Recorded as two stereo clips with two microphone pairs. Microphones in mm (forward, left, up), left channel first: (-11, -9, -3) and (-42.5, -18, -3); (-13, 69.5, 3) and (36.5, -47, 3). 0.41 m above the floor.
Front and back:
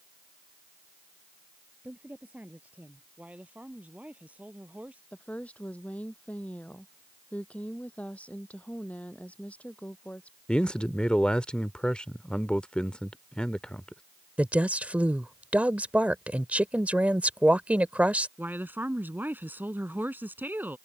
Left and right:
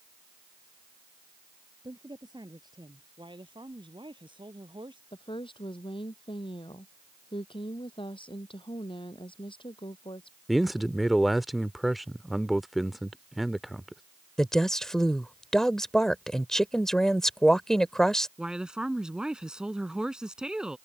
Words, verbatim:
Don't forget the sandwich tin. Why, the farmer's wife has sold her horse. The first was Wang Fengyu, who came with us into Honan as Mister Goforth's... The incident made a lasting impression on both Vincent and the Countess. The dust flew, dogs barked, and chickens ran squawking across... Why, the farmer's wife has sold her horse's tail.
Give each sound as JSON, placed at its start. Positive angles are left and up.
{"t": 1.8, "sound": "a woman speaking", "azimuth_deg": -125}
{"t": 3.2, "sound": "a woman speaking", "azimuth_deg": -120}
{"t": 5.1, "sound": "a woman speaking", "azimuth_deg": 65}
{"t": 10.5, "sound": "a man speaking", "azimuth_deg": 25}
{"t": 14.4, "sound": "a woman speaking", "azimuth_deg": -165}
{"t": 18.4, "sound": "a woman speaking", "azimuth_deg": -150}